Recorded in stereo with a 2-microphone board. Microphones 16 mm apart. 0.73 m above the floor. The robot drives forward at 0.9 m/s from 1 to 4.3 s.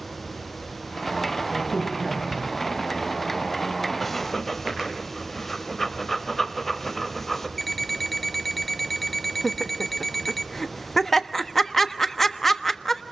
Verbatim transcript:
Tutte.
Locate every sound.
1.5 s a crack: 45° right (ahead or behind), 8 m; by 4.9 s 35° right (ahead or behind), 10 m
4.0 s breathing: 15° left (ahead or behind), 1.3 m; by 7.5 s 20° left (ahead or behind), 1.1 m
7.6 s an alarm clock: 15° left (ahead or behind), 1.3 m
9.4 s laughter: 20° left (ahead or behind), 1.1 m